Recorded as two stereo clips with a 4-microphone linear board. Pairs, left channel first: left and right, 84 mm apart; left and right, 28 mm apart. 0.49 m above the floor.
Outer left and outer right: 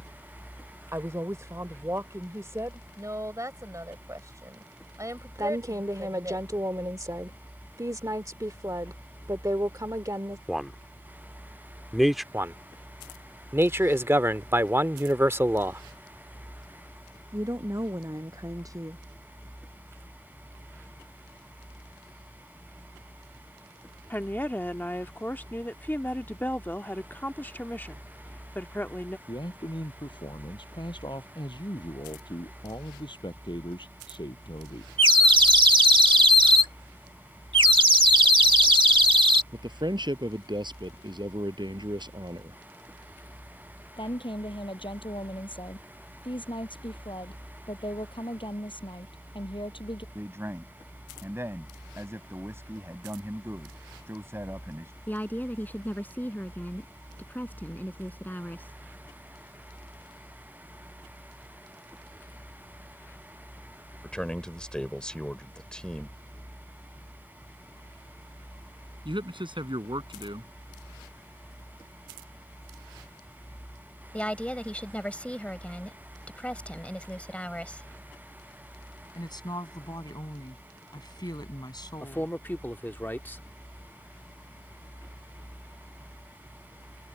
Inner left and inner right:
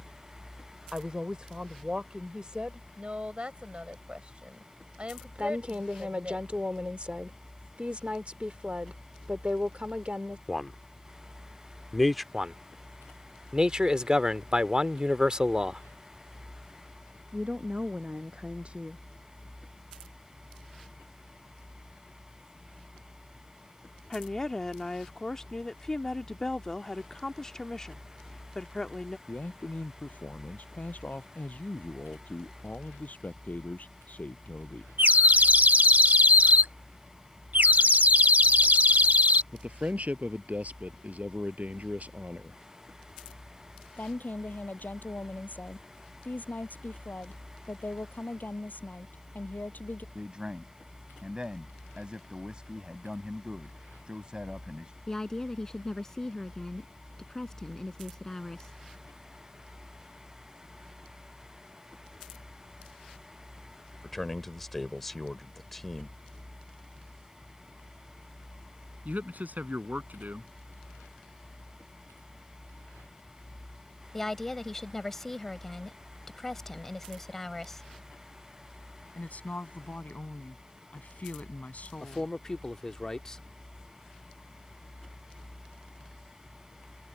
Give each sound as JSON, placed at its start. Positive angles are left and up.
{"t": 0.9, "sound": "a woman speaking", "side_deg": -40}
{"t": 3.0, "sound": "a woman speaking", "side_deg": -40}
{"t": 5.4, "sound": "a woman speaking", "side_deg": -45}
{"t": 10.5, "sound": "a man speaking", "side_deg": 0}
{"t": 12.3, "sound": "a man speaking", "side_deg": -30}
{"t": 17.3, "sound": "a woman speaking", "side_deg": -45}
{"t": 24.1, "sound": "a woman speaking", "side_deg": 20}
{"t": 29.3, "sound": "a man speaking", "side_deg": 65}
{"t": 35.0, "sound": "a bird", "side_deg": -80}
{"t": 39.5, "sound": "a man speaking", "side_deg": -65}
{"t": 44.0, "sound": "a woman speaking", "side_deg": 75}
{"t": 50.1, "sound": "a man speaking", "side_deg": -30}
{"t": 55.1, "sound": "a woman speaking", "side_deg": 20}
{"t": 64.0, "sound": "a man speaking", "side_deg": 10}
{"t": 69.0, "sound": "a man speaking", "side_deg": -75}
{"t": 74.1, "sound": "a woman speaking", "side_deg": 15}
{"t": 79.2, "sound": "a woman speaking", "side_deg": 55}
{"t": 82.0, "sound": "a man speaking", "side_deg": 20}